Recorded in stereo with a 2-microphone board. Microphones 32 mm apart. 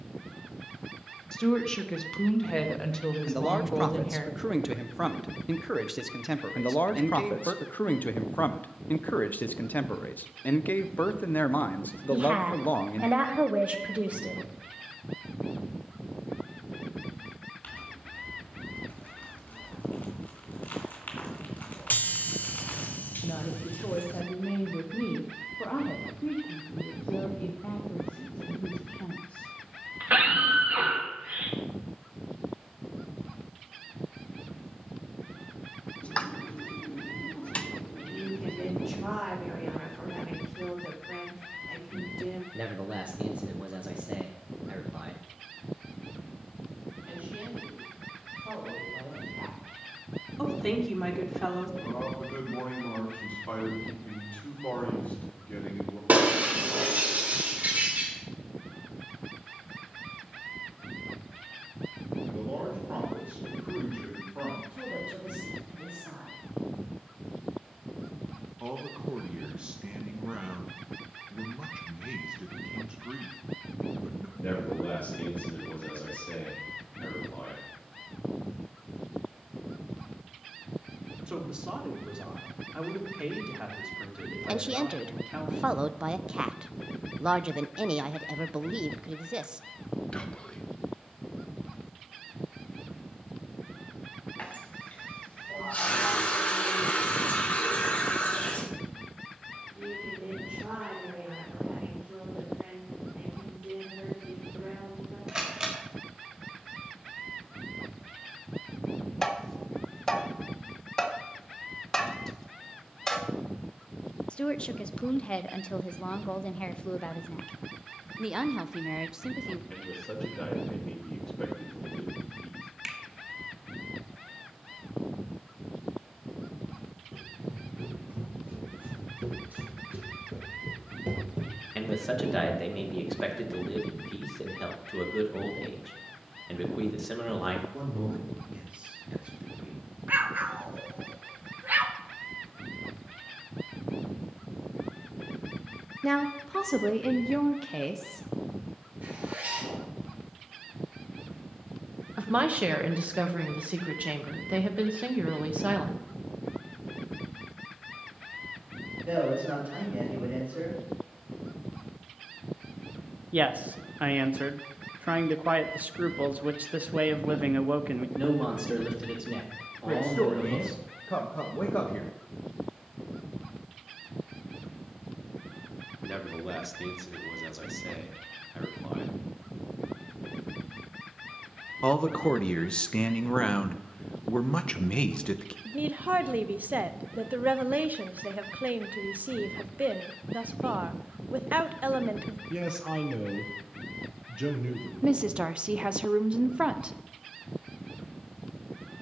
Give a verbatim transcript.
Stuart shook his plumed head until his and the long large golden profits hair... accruing to him from it encouraged his contemporaries, and the large and profits birth... accruing to him from it encouraged his contemporaries, and gave birth in their minds the he love had, for long and... and at her wish produced it. Not if the choice had remained with me, for I have frequently observed inaccuracies in his accounts. You can then try Mariana for having killed a friend and condemned... Nevertheless, the incident was as I say, I replied. And she ended, followed by a cat. Oh, thank you, my good fellows. Uh, a good morning march, in spite of keeping too far east and getting into a... And the large profits accruing to him from... Talbot took a seat at his side. All the courtiers standing round were much amazed at the king's grief, but no... Nevertheless, the incident was as I say, I replied. So besotted was I, I would have paid to have this printed if I... And she entered, followed by a cat, larger than any I had ever believed could exist. Doubly. You can then try Mariana for having killed a friend and condemn her to be thrown from... Stuart shook his plumed head until his long golden hair flew about his neck. In the unhealthy marriage, sympathy... And with such a diet, they may be expected to live in peace. And with such a diet, they may be expected to live in peace and health to a good old age, and bequeath a similar life... One moment, yes, answered the queen. Now, possibly in your case... Of my share in discovering the secret chamber, they have been singularly silent. No, it's not time yet, he would answer. Yes, I answered, trying to quiet the scruples which this way of living awoke in me. No monster lifted its neck. Great story, Niece. Come, come, wake up here. Nevertheless, the incident was as I say, I replied. All the courtiers standing round were much amazed at the... It need hardly be said that the revelations they have claimed to receive have been, thus far, without element of... Yes, I know. Joe knew them. Missus Darcy has her rooms in front.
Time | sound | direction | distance
1.3 | a woman speaking | 25° left (ahead or behind) | 1.2 m
3.3 | a man speaking | 5° right (ahead or behind) | 0.8 m
6.5 | a man speaking | 70° left (ahead or behind) | 0.7 m
12.1 | a woman speaking | 45° right (ahead or behind) | 1.4 m
17.6 | crumpling | 75° left (ahead or behind) | 3 m
21.9 | a chime | 75° left (ahead or behind) | 0.8 m
23.2 | a woman speaking | 75° left (ahead or behind) | 1.3 m
30.0 | a scream | 85° right | 3 m
36.0 | a pop | 45° left (ahead or behind) | 0.8 m
38.1 | a woman speaking | 15° right (ahead or behind) | 3.5 m
42.5 | a man speaking | 40° right (ahead or behind) | 1.3 m
47.1 | a woman speaking | 70° right (ahead or behind) | 8 m
50.4 | a woman speaking | 5° left (ahead or behind) | 1.6 m
51.8 | a man speaking | 60° left (ahead or behind) | 5 m
56.1 | breaking glass | 65° right (ahead or behind) | 8.5 m
62.2 | a man speaking | 80° right | 3.5 m
64.7 | a woman speaking | 60° right (ahead or behind) | 4.5 m
68.6 | a man speaking | 35° right (ahead or behind) | 1.2 m
74.4 | a man speaking | 80° left | 3 m
81.3 | a woman speaking | 35° right (ahead or behind) | 2.5 m
84.5 | a woman speaking | 30° right (ahead or behind) | 0.6 m
90.1 | whispering | 30° left (ahead or behind) | 1.0 m
94.4 | a running tap | 55° left (ahead or behind) | 3.5 m
99.7 | a woman speaking | 55° right (ahead or behind) | 4.5 m
105.3 | a camera shutter | 30° right (ahead or behind) | 3.5 m
109.2 | tapping | 20° left (ahead or behind) | 1.6 m
114.3 | a woman speaking | 35° left (ahead or behind) | 0.6 m
118.2 | a woman speaking | 20° right (ahead or behind) | 0.5 m
119.7 | a man speaking | 25° left (ahead or behind) | 1.3 m
122.8 | a finger snap | 15° right (ahead or behind) | 2 m
127.1 | running footsteps | 65° right (ahead or behind) | 7 m
131.8 | a man speaking | centre (ahead or behind) | 2 m
137.7 | a man speaking | 40° right (ahead or behind) | 4 m
140.1 | an explosion | 75° right (ahead or behind) | 0.8 m
146.0 | a woman speaking | 10° left (ahead or behind) | 0.7 m
149.0 | a zipper | 85° right | 6.5 m
152.2 | a woman speaking | 50° right (ahead or behind) | 1.4 m
159.0 | a man speaking | 75° right (ahead or behind) | 8.5 m
163.3 | a man speaking | 60° right (ahead or behind) | 0.8 m
168.2 | a man speaking | 45° right (ahead or behind) | 2.5 m
169.9 | a man speaking | 70° left (ahead or behind) | 1.3 m
176.0 | a man speaking | centre (ahead or behind) | 1.5 m
181.8 | a man speaking | 30° left (ahead or behind) | 0.8 m
185.7 | a woman speaking | 60° right (ahead or behind) | 0.6 m
192.5 | a man speaking | 30° right (ahead or behind) | 1.2 m
195.0 | a woman speaking | 35° right (ahead or behind) | 0.6 m